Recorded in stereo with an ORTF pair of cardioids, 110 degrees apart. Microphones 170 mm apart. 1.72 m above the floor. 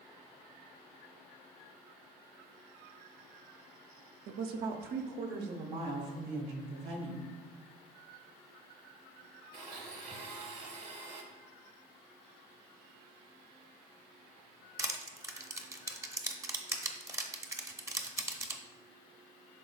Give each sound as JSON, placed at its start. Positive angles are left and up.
{"t": 4.3, "sound": "a woman speaking", "azimuth_deg": -60, "distance_m": 0.7}
{"t": 9.5, "sound": "a blender", "azimuth_deg": -50, "distance_m": 1.2}
{"t": 14.8, "sound": "crushing", "azimuth_deg": -20, "distance_m": 0.7}